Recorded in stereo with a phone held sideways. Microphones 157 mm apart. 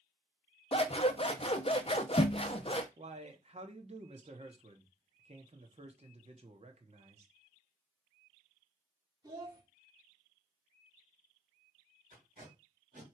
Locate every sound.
0.7 s scissors: 40° left (ahead or behind), 0.6 m
3.0 s a man speaking: 40° right (ahead or behind), 1.0 m
9.2 s a child speaking: 25° right (ahead or behind), 2 m
12.1 s tape being pulled: 50° right (ahead or behind), 2.5 m